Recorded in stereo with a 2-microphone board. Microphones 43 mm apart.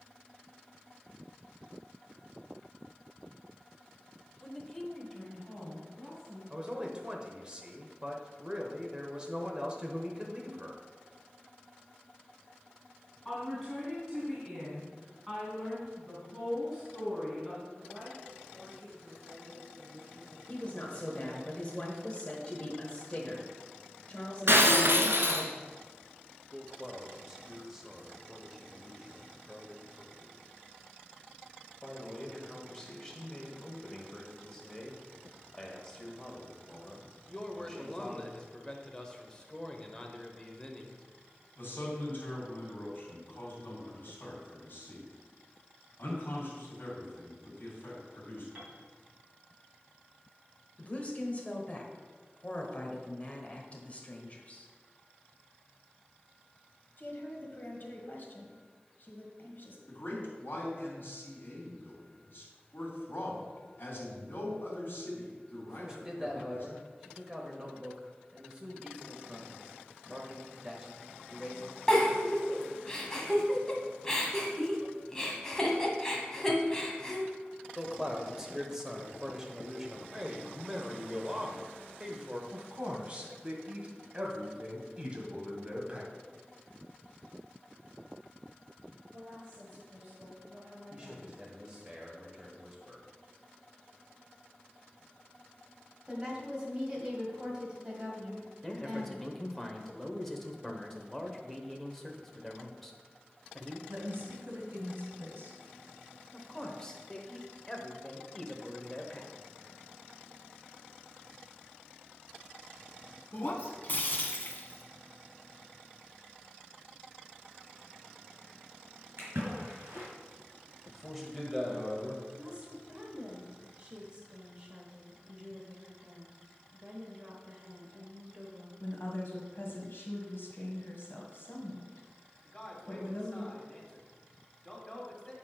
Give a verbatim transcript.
When the king returned home, Blossom... I was only twenty, you see, but really there was no one else to whom he could leave her. On returning to the inn, I learned the whole story of the wife. He was not so bad, but his wife was said to be a stinger. Charles and I full clouds did sorrow, finally, the conversation made an opening for his dismay. I asked your mother, Laura. Your work alone that has prevented us from scoring in either of these innings. A sudden and terrible interruption caused Elmer to start from his seat, unconscious of everything but the effect produced on him. The Blueskins fell back, horrified at the mad act of the strangers. She had heard the peremptory question. She looked anxious. The great Y M C A buildings were thronged, as in no other city. The writer did that, however. She took out her notebook and assumed equal pronouns, marking, dashing, erasing. Full cloud obscured the sun, furnishing an illusion of hey, Mary, you are. Hey, for of course, they eat everything eatable in their pack. He shook his head in despair and returned to his work. The matter was immediately reported to the governor. Their efforts had been confined to low-resistance burners and large radiating circuits for their lamps. And he let me speak of it in this place. Of course, they eat everything eatable in their pack. What? Before she did that, however... Mister Brandon, she exclaimed, shouting, and drew away her hand. Brandon dropped the hand and moved over. When others were present, she would restrain herself somewhat. God, wait, no.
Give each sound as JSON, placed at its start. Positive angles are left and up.
{"t": 4.4, "sound": "a woman speaking", "side_deg": 15, "distance_m": 0.9}
{"t": 6.5, "sound": "a man speaking", "side_deg": -20, "distance_m": 0.9}
{"t": 13.2, "sound": "a woman speaking", "side_deg": 0, "distance_m": 3.0}
{"t": 17.8, "sound": "a woman speaking", "side_deg": -15, "distance_m": 2.5}
{"t": 20.5, "sound": "a woman speaking", "side_deg": 25, "distance_m": 1.3}
{"t": 24.5, "sound": "breaking glass", "side_deg": -75, "distance_m": 0.9}
{"t": 26.5, "sound": "a man speaking", "side_deg": -10, "distance_m": 1.0}
{"t": 31.8, "sound": "a man speaking", "side_deg": 15, "distance_m": 1.6}
{"t": 37.3, "sound": "a man speaking", "side_deg": 20, "distance_m": 0.9}
{"t": 41.6, "sound": "a man speaking", "side_deg": 55, "distance_m": 2.5}
{"t": 48.5, "sound": "a piano", "side_deg": -25, "distance_m": 2.5}
{"t": 50.8, "sound": "a woman speaking", "side_deg": 35, "distance_m": 1.3}
{"t": 57.0, "sound": "a woman speaking", "side_deg": 55, "distance_m": 1.6}
{"t": 59.9, "sound": "a man speaking", "side_deg": 55, "distance_m": 2.5}
{"t": 65.7, "sound": "a man speaking", "side_deg": -15, "distance_m": 1.0}
{"t": 71.9, "sound": "a giggle", "side_deg": 15, "distance_m": 1.3}
{"t": 77.8, "sound": "a man speaking", "side_deg": -10, "distance_m": 1.0}
{"t": 80.1, "sound": "a man speaking", "side_deg": -15, "distance_m": 0.9}
{"t": 82.5, "sound": "a man speaking", "side_deg": -25, "distance_m": 1.6}
{"t": 89.1, "sound": "a woman speaking", "side_deg": -40, "distance_m": 3.5}
{"t": 90.9, "sound": "a man speaking", "side_deg": -15, "distance_m": 1.3}
{"t": 96.1, "sound": "a woman speaking", "side_deg": -20, "distance_m": 2.0}
{"t": 98.6, "sound": "a man speaking", "side_deg": 10, "distance_m": 0.9}
{"t": 103.9, "sound": "a woman speaking", "side_deg": -55, "distance_m": 2.5}
{"t": 106.3, "sound": "a man speaking", "side_deg": 20, "distance_m": 0.9}
{"t": 113.3, "sound": "breaking glass", "side_deg": 50, "distance_m": 1.1}
{"t": 119.2, "sound": "a splash", "side_deg": -65, "distance_m": 3.0}
{"t": 120.9, "sound": "a man speaking", "side_deg": -5, "distance_m": 1.8}
{"t": 122.4, "sound": "a woman speaking", "side_deg": -20, "distance_m": 1.2}
{"t": 128.8, "sound": "a woman speaking", "side_deg": 60, "distance_m": 1.7}
{"t": 132.4, "sound": "a man speaking", "side_deg": 20, "distance_m": 1.9}